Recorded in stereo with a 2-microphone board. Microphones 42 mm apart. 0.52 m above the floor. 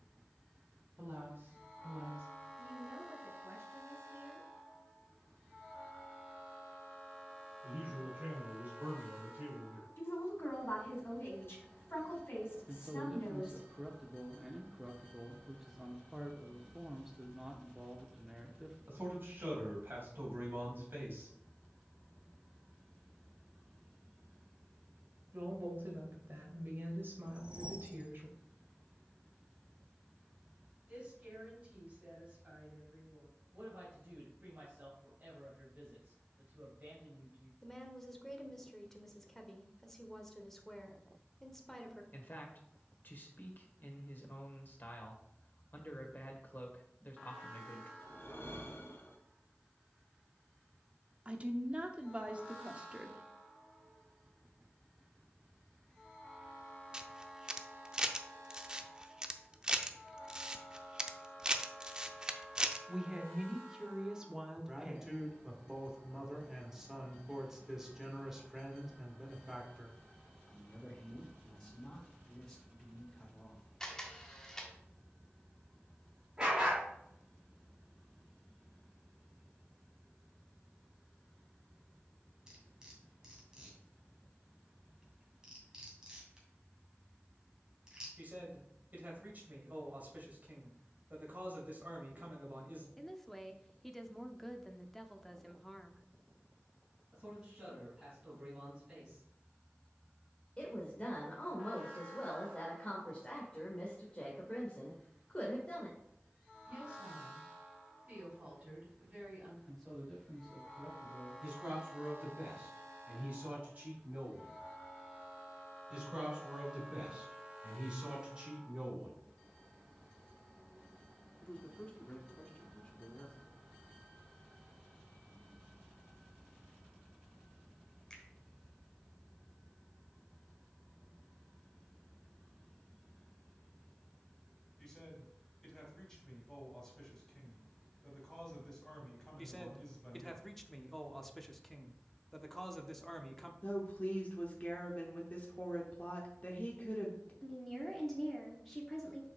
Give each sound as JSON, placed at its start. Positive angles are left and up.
{"t": 1.0, "sound": "a woman speaking", "side_deg": -55, "distance_m": 2.0}
{"t": 2.6, "sound": "a woman speaking", "side_deg": -55, "distance_m": 3.0}
{"t": 7.6, "sound": "a man speaking", "side_deg": -45, "distance_m": 2.0}
{"t": 10.0, "sound": "a woman speaking", "side_deg": 60, "distance_m": 3.5}
{"t": 12.7, "sound": "a man speaking", "side_deg": -10, "distance_m": 0.8}
{"t": 18.9, "sound": "a man speaking", "side_deg": -55, "distance_m": 3.0}
{"t": 25.3, "sound": "a woman speaking", "side_deg": -55, "distance_m": 2.5}
{"t": 27.3, "sound": "a whoosh", "side_deg": -25, "distance_m": 0.7}
{"t": 30.9, "sound": "a woman speaking", "side_deg": -35, "distance_m": 4.0}
{"t": 33.5, "sound": "a man speaking", "side_deg": -40, "distance_m": 2.5}
{"t": 37.6, "sound": "a woman speaking", "side_deg": 10, "distance_m": 1.3}
{"t": 42.1, "sound": "a man speaking", "side_deg": 50, "distance_m": 1.5}
{"t": 48.0, "sound": "a whoosh", "side_deg": 70, "distance_m": 1.1}
{"t": 51.2, "sound": "a woman speaking", "side_deg": -30, "distance_m": 0.8}
{"t": 56.9, "sound": "a camera shutter", "side_deg": -20, "distance_m": 0.5}
{"t": 62.9, "sound": "a woman speaking", "side_deg": -15, "distance_m": 1.0}
{"t": 64.6, "sound": "a man speaking", "side_deg": -10, "distance_m": 1.4}
{"t": 70.5, "sound": "a man speaking", "side_deg": 20, "distance_m": 1.6}
{"t": 73.8, "sound": "a camera shutter", "side_deg": 15, "distance_m": 1.0}
{"t": 76.4, "sound": "a dog barking", "side_deg": -25, "distance_m": 4.0}
{"t": 82.5, "sound": "cutlery clinking", "side_deg": -20, "distance_m": 2.5}
{"t": 88.2, "sound": "a man speaking", "side_deg": -40, "distance_m": 2.5}
{"t": 93.0, "sound": "a woman speaking", "side_deg": 5, "distance_m": 0.6}
{"t": 97.1, "sound": "a man speaking", "side_deg": -15, "distance_m": 3.0}
{"t": 100.6, "sound": "a woman speaking", "side_deg": 25, "distance_m": 1.4}
{"t": 106.7, "sound": "a woman speaking", "side_deg": -35, "distance_m": 4.0}
{"t": 109.7, "sound": "a man speaking", "side_deg": 0, "distance_m": 3.0}
{"t": 111.4, "sound": "a man speaking", "side_deg": -35, "distance_m": 4.0}
{"t": 115.9, "sound": "a man speaking", "side_deg": -20, "distance_m": 4.0}
{"t": 121.4, "sound": "a man speaking", "side_deg": 25, "distance_m": 0.9}
{"t": 128.1, "sound": "a finger snap", "side_deg": 15, "distance_m": 1.8}
{"t": 134.8, "sound": "a man speaking", "side_deg": 15, "distance_m": 3.0}
{"t": 139.4, "sound": "a man speaking", "side_deg": 5, "distance_m": 0.7}
{"t": 143.6, "sound": "a woman speaking", "side_deg": 35, "distance_m": 1.0}
{"t": 147.4, "sound": "a woman speaking", "side_deg": 5, "distance_m": 1.1}